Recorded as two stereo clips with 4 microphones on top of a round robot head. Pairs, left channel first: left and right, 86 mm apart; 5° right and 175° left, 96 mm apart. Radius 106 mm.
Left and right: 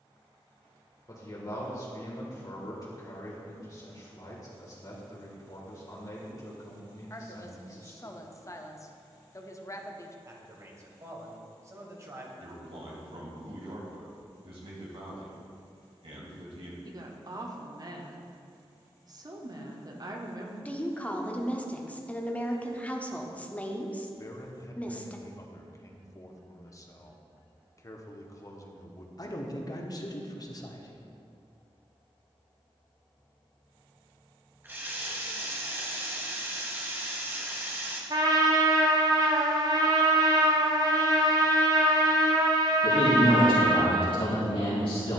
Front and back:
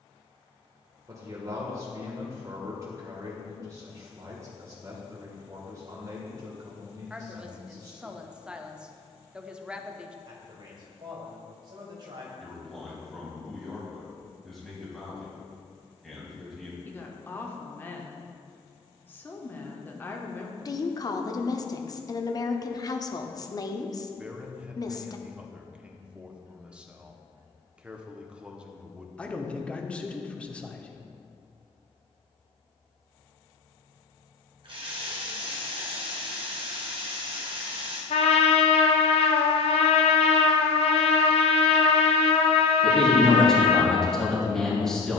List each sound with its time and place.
1.1 s a man speaking: 125° left, 2 m
7.1 s a woman speaking: 100° left, 1.1 m
10.2 s a man speaking: 145° right, 2.5 m
12.4 s a man speaking: 95° right, 3 m
16.9 s a woman speaking: 70° right, 1.4 m
20.6 s a woman speaking: 20° left, 1.2 m
24.2 s a man speaking: 100° left, 1.5 m
29.2 s a man speaking: 70° left, 1.4 m
34.6 s a running tap: 155° right, 1.9 m
38.1 s a trumpet: 35° right, 0.8 m
42.8 s a man speaking: 80° left, 3.5 m